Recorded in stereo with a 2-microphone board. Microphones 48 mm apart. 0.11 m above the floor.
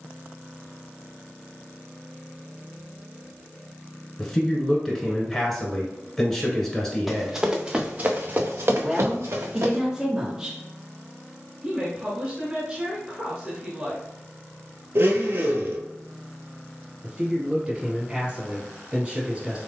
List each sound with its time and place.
4.2 s a man speaking: 5° left (ahead or behind), 1.0 m
7.1 s running footsteps: centre (ahead or behind), 0.8 m; by 9.8 s 80° right, 1.3 m
8.8 s a woman speaking: 15° right (ahead or behind), 1.2 m
11.6 s a woman speaking: 20° right (ahead or behind), 1.3 m
14.9 s a blender: 50° right (ahead or behind), 0.8 m
17.0 s a man speaking: 25° right (ahead or behind), 1.9 m